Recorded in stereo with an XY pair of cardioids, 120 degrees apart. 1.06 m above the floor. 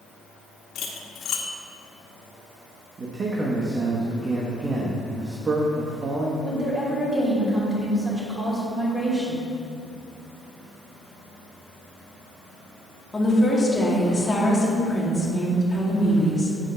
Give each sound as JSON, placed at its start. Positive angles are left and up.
{"t": 0.8, "sound": "cutlery clinking", "azimuth_deg": 60, "distance_m": 1.3}
{"t": 3.0, "sound": "a man speaking", "azimuth_deg": -30, "distance_m": 1.2}
{"t": 6.4, "sound": "a woman speaking", "azimuth_deg": -15, "distance_m": 3.0}
{"t": 13.1, "sound": "a woman speaking", "azimuth_deg": 20, "distance_m": 2.0}